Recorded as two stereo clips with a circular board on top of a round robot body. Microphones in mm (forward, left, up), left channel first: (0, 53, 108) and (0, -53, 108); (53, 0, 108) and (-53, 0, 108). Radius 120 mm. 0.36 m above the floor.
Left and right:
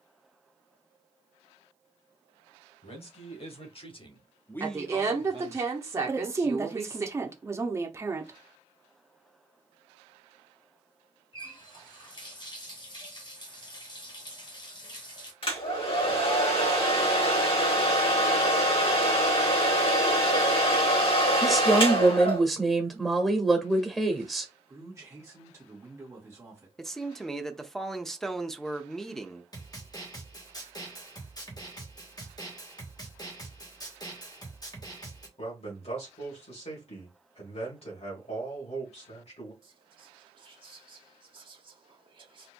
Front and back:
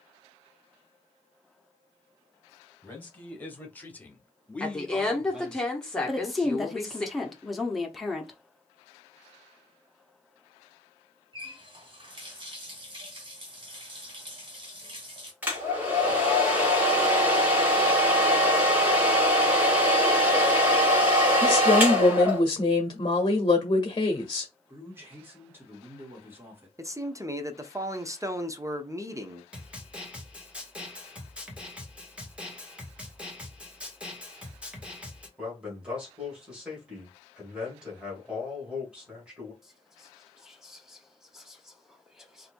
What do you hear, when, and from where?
2.8 s a man speaking: 75° left, 2.5 m; by 5.6 s 100° right, 1.2 m
4.6 s a woman speaking: 75° right, 1.3 m
6.1 s a woman speaking: 90° right, 1.1 m
11.3 s a running tap: 135° left, 1.8 m
15.4 s a hair dryer: 110° left, 2.5 m
21.4 s a woman speaking: 5° left, 1.0 m
24.7 s a man speaking: 130° right, 1.7 m
26.8 s a man speaking: 175° left, 0.8 m
29.5 s a snare drum: 105° left, 1.8 m
35.4 s a man speaking: 100° left, 1.9 m
39.6 s whispering: 95° right, 1.3 m